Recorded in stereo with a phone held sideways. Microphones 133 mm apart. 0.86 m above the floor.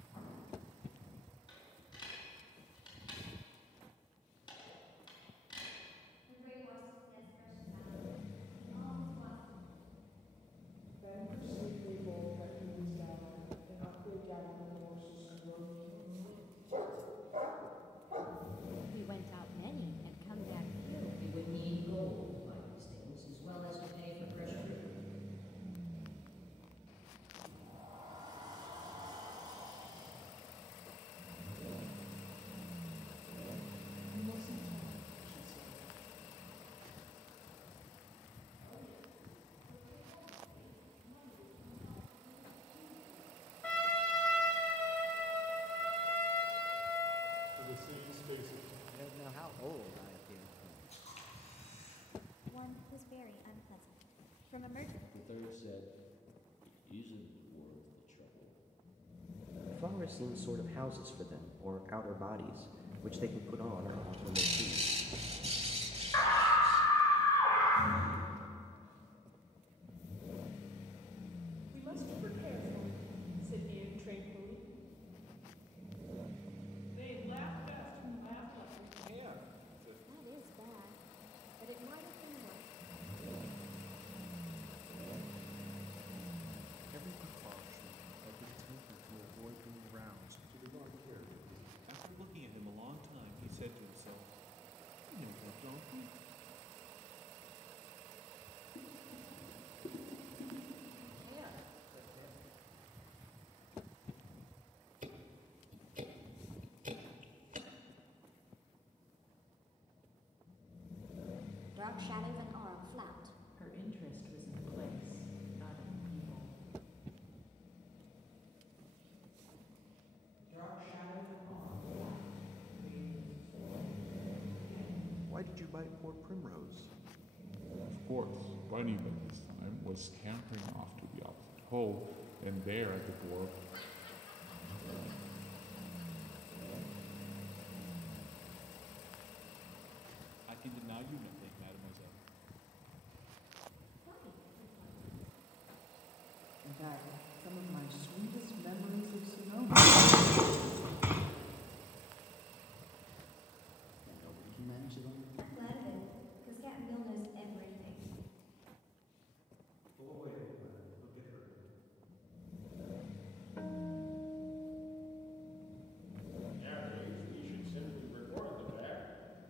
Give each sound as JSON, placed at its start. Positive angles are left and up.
{"t": 0.1, "sound": "an explosion", "side_deg": 40, "distance_m": 2.5}
{"t": 1.5, "sound": "a dropped coin", "side_deg": 35, "distance_m": 4.5}
{"t": 6.3, "sound": "a woman speaking", "side_deg": 75, "distance_m": 5.0}
{"t": 11.0, "sound": "a woman speaking", "side_deg": 45, "distance_m": 2.5}
{"t": 15.9, "sound": "a dog barking", "side_deg": -75, "distance_m": 1.5}
{"t": 18.9, "sound": "a woman speaking", "side_deg": 25, "distance_m": 0.9}
{"t": 21.2, "sound": "a man speaking", "side_deg": 55, "distance_m": 6.0}
{"t": 27.4, "sound": "a sliding door", "side_deg": -35, "distance_m": 2.0}
{"t": 34.1, "sound": "a woman speaking", "side_deg": -30, "distance_m": 1.3}
{"t": 38.6, "sound": "a woman speaking", "side_deg": 80, "distance_m": 4.5}
{"t": 43.6, "sound": "a trumpet", "side_deg": 10, "distance_m": 3.5}
{"t": 47.6, "sound": "a man speaking", "side_deg": -40, "distance_m": 1.3}
{"t": 48.9, "sound": "a man speaking", "side_deg": 0, "distance_m": 0.6}
{"t": 50.9, "sound": "a camera shutter", "side_deg": 55, "distance_m": 3.5}
{"t": 52.5, "sound": "a woman speaking", "side_deg": 65, "distance_m": 0.7}
{"t": 55.0, "sound": "a man speaking", "side_deg": 65, "distance_m": 1.2}
{"t": 59.7, "sound": "a man speaking", "side_deg": -15, "distance_m": 0.8}
{"t": 63.9, "sound": "a bird", "side_deg": -50, "distance_m": 1.1}
{"t": 66.1, "sound": "a scream", "side_deg": 25, "distance_m": 3.0}
{"t": 71.7, "sound": "a woman speaking", "side_deg": -15, "distance_m": 3.5}
{"t": 77.0, "sound": "a woman speaking", "side_deg": 75, "distance_m": 3.5}
{"t": 78.8, "sound": "a man speaking", "side_deg": -50, "distance_m": 1.6}
{"t": 80.1, "sound": "a woman speaking", "side_deg": -25, "distance_m": 1.0}
{"t": 86.9, "sound": "a man speaking", "side_deg": -20, "distance_m": 0.9}
{"t": 90.5, "sound": "a man speaking", "side_deg": -40, "distance_m": 2.0}
{"t": 91.9, "sound": "a man speaking", "side_deg": -60, "distance_m": 1.0}
{"t": 98.8, "sound": "boiling", "side_deg": 65, "distance_m": 1.2}
{"t": 101.0, "sound": "a man speaking", "side_deg": -30, "distance_m": 1.5}
{"t": 105.0, "sound": "ticking", "side_deg": -85, "distance_m": 1.4}
{"t": 111.7, "sound": "a woman speaking", "side_deg": -30, "distance_m": 1.4}
{"t": 113.6, "sound": "a woman speaking", "side_deg": 15, "distance_m": 1.7}
{"t": 120.4, "sound": "a woman speaking", "side_deg": 75, "distance_m": 4.5}
{"t": 125.3, "sound": "a man speaking", "side_deg": -25, "distance_m": 0.8}
{"t": 127.9, "sound": "a man speaking", "side_deg": -60, "distance_m": 0.6}
{"t": 133.7, "sound": "laughter", "side_deg": 40, "distance_m": 3.0}
{"t": 140.5, "sound": "a man speaking", "side_deg": -65, "distance_m": 0.8}
{"t": 144.1, "sound": "a woman speaking", "side_deg": 40, "distance_m": 2.0}
{"t": 146.6, "sound": "a woman speaking", "side_deg": -40, "distance_m": 1.3}
{"t": 149.7, "sound": "breaking glass", "side_deg": -20, "distance_m": 0.8}
{"t": 154.1, "sound": "a man speaking", "side_deg": 40, "distance_m": 2.0}
{"t": 155.4, "sound": "a woman speaking", "side_deg": 35, "distance_m": 4.0}
{"t": 160.0, "sound": "a man speaking", "side_deg": 45, "distance_m": 7.5}
{"t": 163.6, "sound": "a guitar", "side_deg": 20, "distance_m": 1.2}
{"t": 166.6, "sound": "a man speaking", "side_deg": 45, "distance_m": 4.0}